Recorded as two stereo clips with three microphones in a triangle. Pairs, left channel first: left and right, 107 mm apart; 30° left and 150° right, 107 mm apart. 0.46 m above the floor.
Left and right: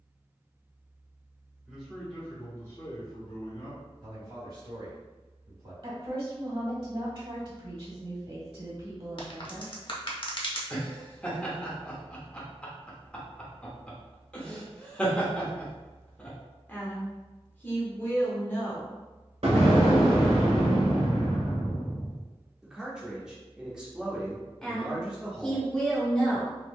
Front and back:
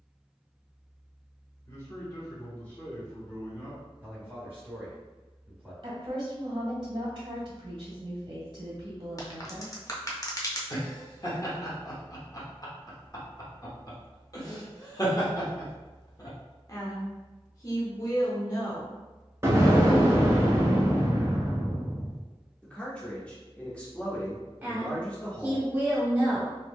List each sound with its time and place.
1.7 s a man speaking: 10° right, 0.8 m; by 3.8 s 115° left, 1.1 m
4.0 s a man speaking: 75° right, 1.9 m
5.8 s a woman speaking: 115° right, 1.7 m
9.2 s a crack: 75° left, 0.7 m
10.7 s laughter: 20° left, 0.9 m
16.7 s a woman speaking: 35° left, 0.9 m
19.4 s an explosion: 85° right, 1.0 m
22.6 s a man speaking: 25° right, 0.7 m
24.6 s a woman speaking: 165° left, 1.2 m